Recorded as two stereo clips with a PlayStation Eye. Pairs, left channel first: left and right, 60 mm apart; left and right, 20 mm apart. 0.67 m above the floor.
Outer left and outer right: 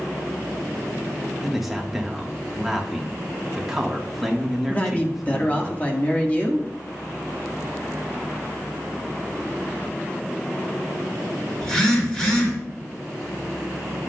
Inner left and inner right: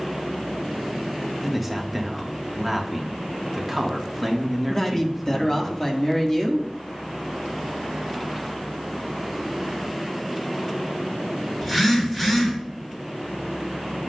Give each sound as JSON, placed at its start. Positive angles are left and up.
{"t": 1.4, "sound": "a man speaking", "side_deg": -5, "distance_m": 1.4}
{"t": 4.7, "sound": "a man speaking", "side_deg": 25, "distance_m": 1.5}
{"t": 11.6, "sound": "a phone buzzing", "side_deg": 15, "distance_m": 3.0}